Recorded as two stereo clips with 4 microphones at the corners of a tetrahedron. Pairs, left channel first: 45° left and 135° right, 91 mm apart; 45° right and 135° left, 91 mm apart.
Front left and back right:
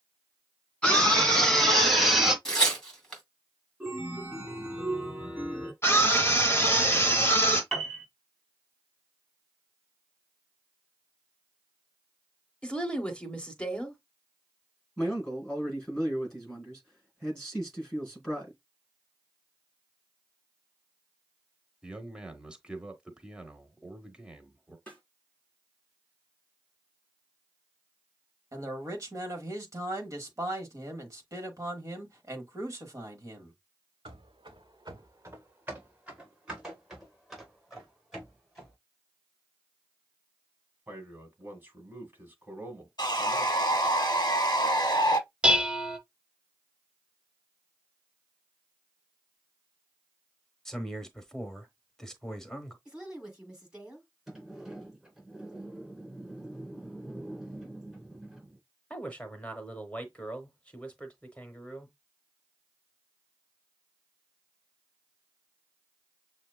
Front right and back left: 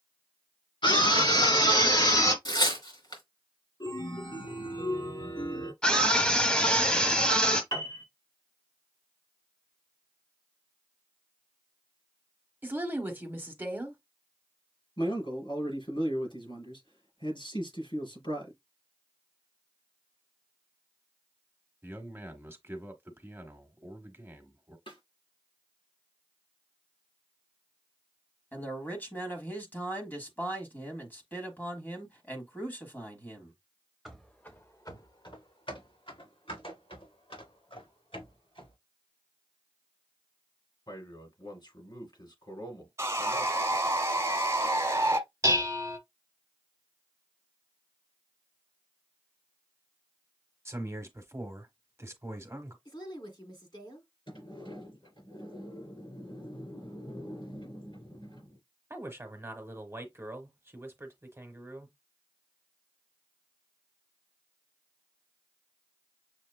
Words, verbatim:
Is Lily with you, Missus Dale? My uncle, already familiar with these wonders, had ceased to feel surprise. The young man must give up the piano or the game, or... And the rich men of his time despised him and spit upon him and crucified him. Pyrio at once removed his choromal. Some years before, this boy's uncle... Is Lily with you, Missus Dale? I wish I were not a little white girl, she whispered to the kangaroo.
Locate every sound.
0.8 s a scream: 30° right, 3 m; by 2.4 s 50° right, 1.4 m
2.5 s tearing paper: 35° right, 2.5 m
3.8 s a chime: 60° right, 1.7 m
5.8 s a scream: 25° left, 1.2 m
7.7 s a piano: 45° right, 2.5 m
12.6 s a woman speaking: 110° left, 0.9 m
15.0 s a man speaking: 35° right, 4 m
21.8 s a man speaking: 160° left, 1.0 m
24.9 s a snare drum: 30° right, 5 m
28.5 s a man speaking: 100° right, 1.2 m
34.0 s running footsteps: 140° right, 1.2 m; by 38.8 s 40° right, 5 m
40.9 s a man speaking: 65° right, 1.9 m
43.0 s sawing: 80° left, 0.8 m
45.4 s dishes clattering: 155° left, 1.0 m
50.6 s a man speaking: 125° left, 1.0 m
52.9 s a woman speaking: 55° right, 2.5 m
54.3 s a sliding door: 45° right, 3 m
58.9 s a man speaking: 110° left, 1.1 m